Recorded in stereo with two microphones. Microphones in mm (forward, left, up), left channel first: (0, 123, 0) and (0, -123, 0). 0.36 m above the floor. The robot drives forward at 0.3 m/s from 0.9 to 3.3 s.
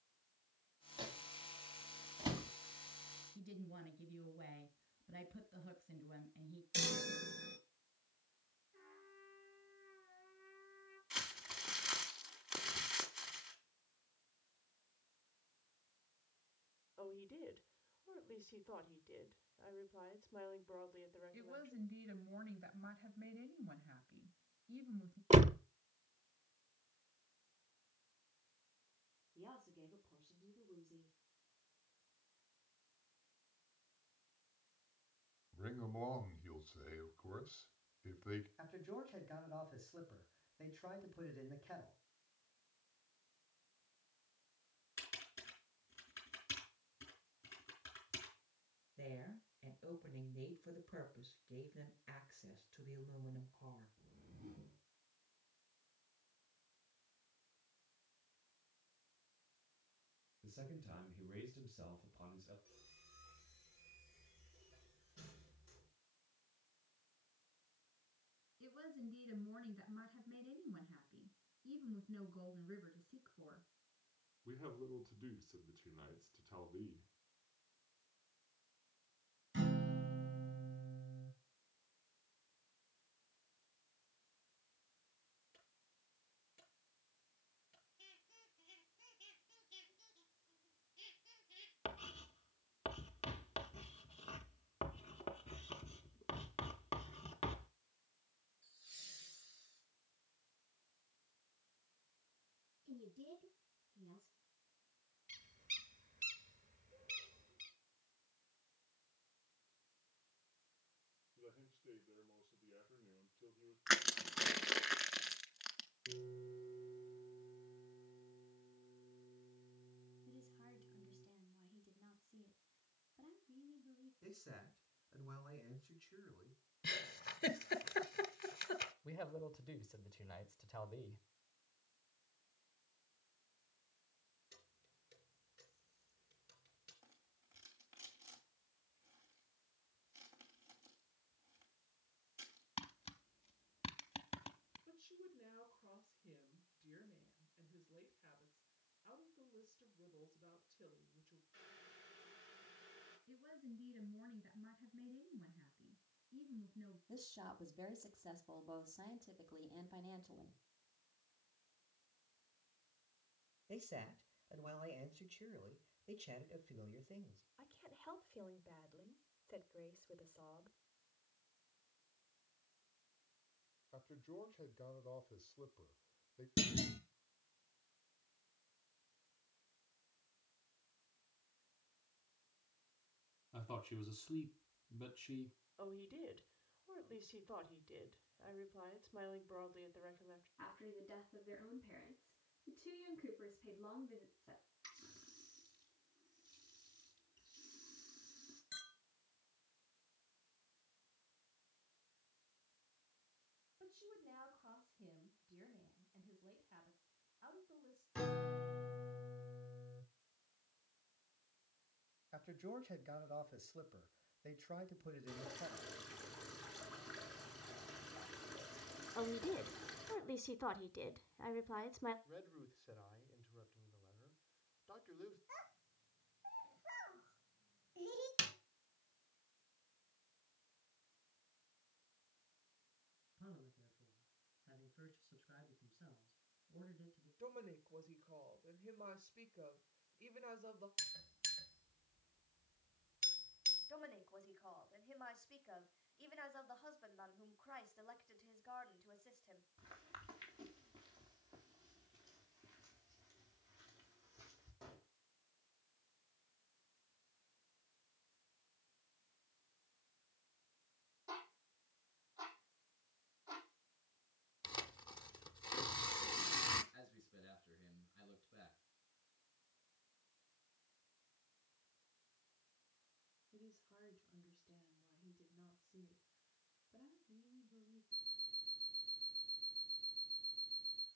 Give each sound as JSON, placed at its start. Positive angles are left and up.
{"t": 1.0, "sound": "a microwave", "side_deg": -20, "distance_m": 2.0}
{"t": 3.4, "sound": "a woman speaking", "side_deg": -55, "distance_m": 1.7}
{"t": 6.7, "sound": "a chime", "side_deg": -45, "distance_m": 1.5}
{"t": 8.7, "sound": "a trumpet", "side_deg": -40, "distance_m": 7.5}
{"t": 11.1, "sound": "crumpling", "side_deg": 0, "distance_m": 1.9}
{"t": 17.0, "sound": "a woman speaking", "side_deg": 10, "distance_m": 1.0}
{"t": 21.3, "sound": "a woman speaking", "side_deg": -50, "distance_m": 2.0}
{"t": 25.3, "sound": "a door slam", "side_deg": -30, "distance_m": 0.6}
{"t": 29.4, "sound": "a woman speaking", "side_deg": -10, "distance_m": 3.5}
{"t": 35.5, "sound": "a man speaking", "side_deg": 5, "distance_m": 1.5}
{"t": 38.6, "sound": "a man speaking", "side_deg": 0, "distance_m": 2.5}
{"t": 45.0, "sound": "typing on a keyboard", "side_deg": 10, "distance_m": 5.0}
{"t": 49.0, "sound": "a woman speaking", "side_deg": -50, "distance_m": 5.0}
{"t": 54.0, "sound": "a whoosh", "side_deg": -35, "distance_m": 1.7}
{"t": 60.4, "sound": "a man speaking", "side_deg": -35, "distance_m": 2.5}
{"t": 62.6, "sound": "a squeak", "side_deg": -30, "distance_m": 7.5}
{"t": 68.6, "sound": "a woman speaking", "side_deg": -65, "distance_m": 4.5}
{"t": 74.5, "sound": "a man speaking", "side_deg": -15, "distance_m": 3.5}
{"t": 79.5, "sound": "a guitar", "side_deg": -55, "distance_m": 3.0}
{"t": 85.5, "sound": "a clunk", "side_deg": -40, "distance_m": 7.0}
{"t": 88.0, "sound": "a squeak", "side_deg": -20, "distance_m": 3.0}
{"t": 91.8, "sound": "writing", "side_deg": 25, "distance_m": 0.8}
{"t": 98.6, "sound": "laughter", "side_deg": -50, "distance_m": 6.5}
{"t": 102.8, "sound": "a woman speaking", "side_deg": -75, "distance_m": 4.0}
{"t": 105.3, "sound": "a bird", "side_deg": -35, "distance_m": 1.2}
{"t": 111.4, "sound": "a man speaking", "side_deg": -35, "distance_m": 7.0}
{"t": 113.9, "sound": "crushing", "side_deg": 0, "distance_m": 0.7}
{"t": 116.1, "sound": "a piano", "side_deg": -70, "distance_m": 4.5}
{"t": 120.3, "sound": "a woman speaking", "side_deg": -25, "distance_m": 3.0}
{"t": 124.2, "sound": "a man speaking", "side_deg": 0, "distance_m": 4.5}
{"t": 126.8, "sound": "a giggle", "side_deg": 40, "distance_m": 0.8}
{"t": 129.0, "sound": "a man speaking", "side_deg": 15, "distance_m": 1.5}
{"t": 134.5, "sound": "keys jangling", "side_deg": -45, "distance_m": 2.5}
{"t": 137.0, "sound": "a rattle", "side_deg": -10, "distance_m": 2.0}
{"t": 142.8, "sound": "tapping", "side_deg": 25, "distance_m": 0.7}
{"t": 144.9, "sound": "a woman speaking", "side_deg": -35, "distance_m": 3.5}
{"t": 151.5, "sound": "boiling", "side_deg": -50, "distance_m": 5.0}
{"t": 153.3, "sound": "a woman speaking", "side_deg": -65, "distance_m": 2.0}
{"t": 157.1, "sound": "a woman speaking", "side_deg": -15, "distance_m": 2.0}
{"t": 163.7, "sound": "a man speaking", "side_deg": -30, "distance_m": 1.6}
{"t": 167.6, "sound": "a woman speaking", "side_deg": 5, "distance_m": 1.3}
{"t": 173.9, "sound": "a man speaking", "side_deg": 20, "distance_m": 0.8}
{"t": 176.6, "sound": "a clunk", "side_deg": 25, "distance_m": 1.1}
{"t": 183.5, "sound": "a man speaking", "side_deg": 20, "distance_m": 3.0}
{"t": 185.8, "sound": "a woman speaking", "side_deg": -5, "distance_m": 1.6}
{"t": 190.6, "sound": "a woman speaking", "side_deg": 5, "distance_m": 5.0}
{"t": 194.8, "sound": "a running tap", "side_deg": -20, "distance_m": 3.0}
{"t": 198.7, "sound": "a clink", "side_deg": -70, "distance_m": 1.3}
{"t": 203.8, "sound": "a woman speaking", "side_deg": -40, "distance_m": 1.9}
{"t": 208.2, "sound": "a guitar", "side_deg": 5, "distance_m": 1.3}
{"t": 212.3, "sound": "a man speaking", "side_deg": -40, "distance_m": 1.5}
{"t": 215.3, "sound": "dripping", "side_deg": 0, "distance_m": 2.5}
{"t": 219.2, "sound": "a woman speaking", "side_deg": 10, "distance_m": 0.9}
{"t": 222.2, "sound": "a man speaking", "side_deg": 0, "distance_m": 1.8}
{"t": 225.5, "sound": "a child speaking", "side_deg": -55, "distance_m": 1.3}
{"t": 228.4, "sound": "a snare drum", "side_deg": -65, "distance_m": 1.1}
{"t": 233.4, "sound": "a man speaking", "side_deg": -60, "distance_m": 4.5}
{"t": 237.4, "sound": "a woman speaking", "side_deg": -35, "distance_m": 1.2}
{"t": 241.0, "sound": "tapping", "side_deg": -40, "distance_m": 1.3}
{"t": 243.9, "sound": "a woman speaking", "side_deg": 5, "distance_m": 2.5}
{"t": 249.8, "sound": "footsteps", "side_deg": -20, "distance_m": 3.0}
{"t": 254.8, "sound": "a gunshot", "side_deg": 0, "distance_m": 3.5}
{"t": 261.3, "sound": "ticking", "side_deg": -15, "distance_m": 3.0}
{"t": 264.6, "sound": "tearing paper", "side_deg": 20, "distance_m": 0.7}
{"t": 266.9, "sound": "a man speaking", "side_deg": -50, "distance_m": 4.5}
{"t": 273.5, "sound": "a woman speaking", "side_deg": -5, "distance_m": 4.5}
{"t": 278.1, "sound": "an alarm clock", "side_deg": -35, "distance_m": 1.8}